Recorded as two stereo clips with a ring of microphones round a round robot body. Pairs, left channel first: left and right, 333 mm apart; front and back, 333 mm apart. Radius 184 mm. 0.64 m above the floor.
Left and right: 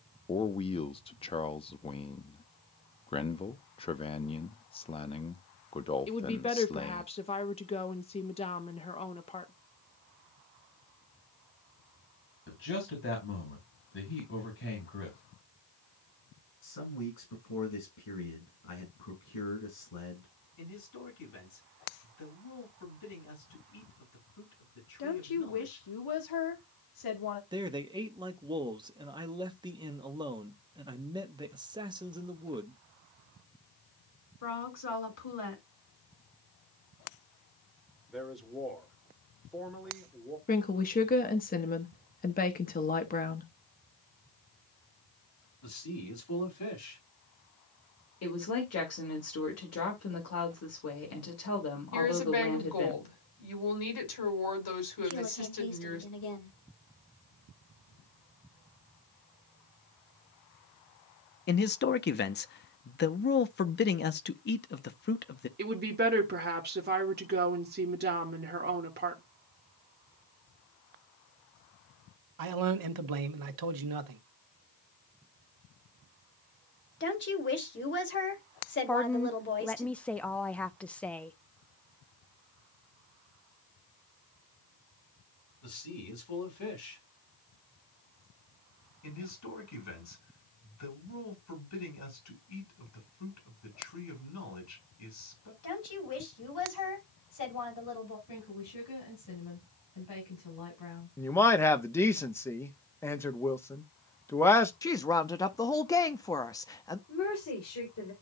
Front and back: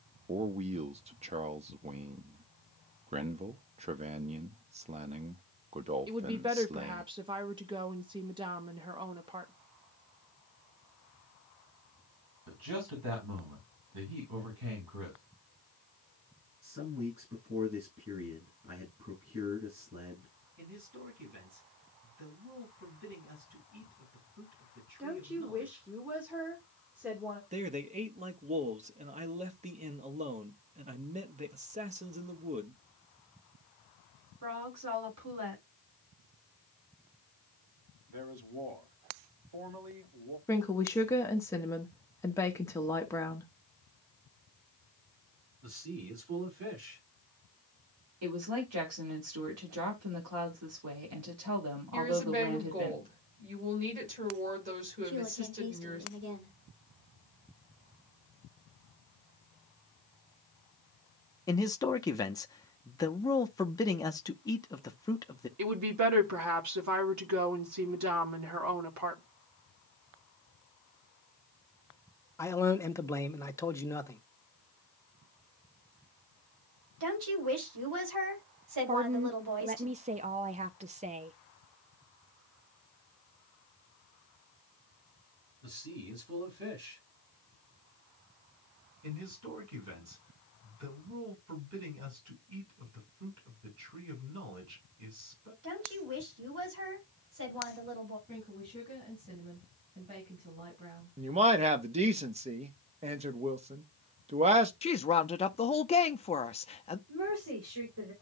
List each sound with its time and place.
0.3 s a man speaking: 140° left, 0.5 m
6.1 s a woman speaking: 130° left, 0.7 m
12.5 s a man speaking: 140° left, 4.5 m
16.6 s a man speaking: 105° left, 7.5 m
20.6 s a man speaking: 115° left, 7 m
25.0 s a woman speaking: 95° left, 1.3 m
27.5 s a man speaking: 145° right, 0.9 m
34.4 s a woman speaking: 130° left, 5.5 m
38.1 s a man speaking: straight behind, 2 m
40.5 s a woman speaking: 70° left, 0.8 m
45.6 s a man speaking: 125° left, 5 m
48.2 s a woman speaking: 135° left, 2 m
51.9 s a woman speaking: 110° left, 4 m
55.0 s a woman speaking: 120° left, 3 m
61.5 s a man speaking: 70° left, 0.6 m
65.6 s a woman speaking: 150° right, 1.5 m
72.4 s a man speaking: 80° right, 1.1 m
77.0 s a woman speaking: 145° left, 2.5 m
78.9 s a woman speaking: 170° left, 0.5 m
85.6 s a man speaking: 120° left, 5.5 m
89.0 s a man speaking: 125° left, 7 m
95.6 s a woman speaking: 120° left, 4.5 m
98.3 s a woman speaking: 110° left, 5.5 m
101.2 s a man speaking: 160° left, 0.7 m
104.8 s a woman speaking: 30° left, 0.6 m
107.1 s a woman speaking: 130° left, 3 m